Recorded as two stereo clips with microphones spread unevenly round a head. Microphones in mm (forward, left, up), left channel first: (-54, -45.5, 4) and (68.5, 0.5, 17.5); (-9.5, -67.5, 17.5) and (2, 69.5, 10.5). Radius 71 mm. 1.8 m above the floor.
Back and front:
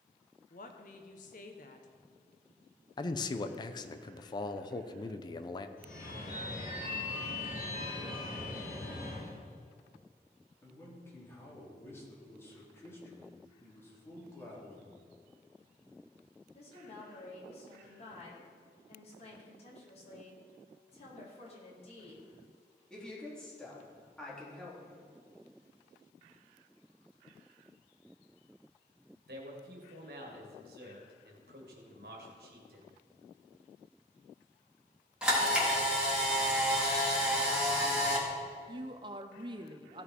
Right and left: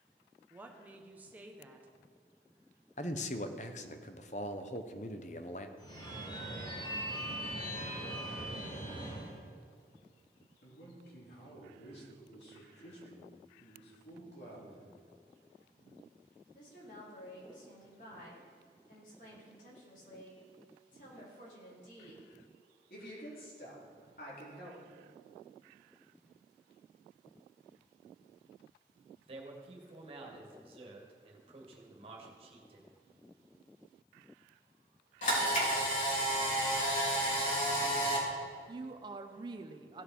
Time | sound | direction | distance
0.5 | a woman speaking | 165° left | 1.3 m
3.0 | a man speaking | 105° right | 0.8 m
5.8 | a phone ringing | 145° right | 4.5 m
10.6 | a man speaking | 85° right | 3.5 m
16.5 | a woman speaking | 125° right | 4 m
22.9 | a woman speaking | 75° right | 4 m
29.3 | a man speaking | 35° left | 2 m
35.2 | a camera shutter | 60° right | 3.5 m
38.7 | a woman speaking | 35° left | 0.7 m